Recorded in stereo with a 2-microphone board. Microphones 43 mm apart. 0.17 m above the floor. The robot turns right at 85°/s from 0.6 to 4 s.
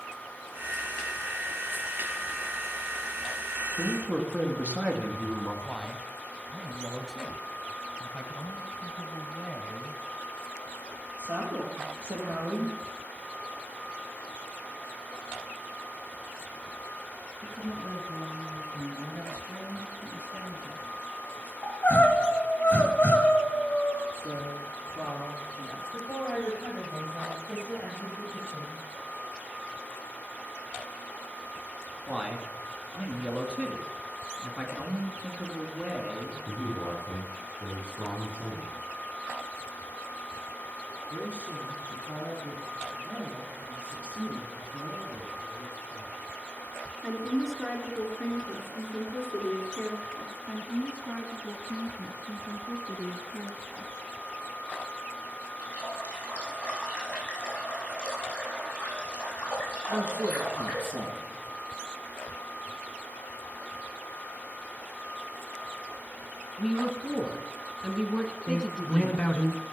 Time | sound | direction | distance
3.7 | a man speaking | 20° right (ahead or behind) | 1.9 m
5.6 | a man speaking | 10° right (ahead or behind) | 1.5 m
11.2 | a woman speaking | 40° right (ahead or behind) | 4.5 m
17.4 | a woman speaking | 35° left (ahead or behind) | 3 m
21.6 | crying | 30° left (ahead or behind) | 2 m
24.1 | a woman speaking | 65° right (ahead or behind) | 3.5 m
25.9 | a woman speaking | 25° left (ahead or behind) | 5 m
32.1 | a man speaking | 25° right (ahead or behind) | 2 m
36.5 | a man speaking | 35° left (ahead or behind) | 6 m
41.1 | a man speaking | 35° right (ahead or behind) | 1.8 m
47.0 | a woman speaking | 10° left (ahead or behind) | 2.5 m
50.5 | a woman speaking | 30° left (ahead or behind) | 1.1 m
55.6 | a running tap | 35° left (ahead or behind) | 5.5 m
59.9 | a woman speaking | 60° right (ahead or behind) | 3.5 m
66.6 | a woman speaking | 20° right (ahead or behind) | 2 m
68.5 | a man speaking | 25° left (ahead or behind) | 1.2 m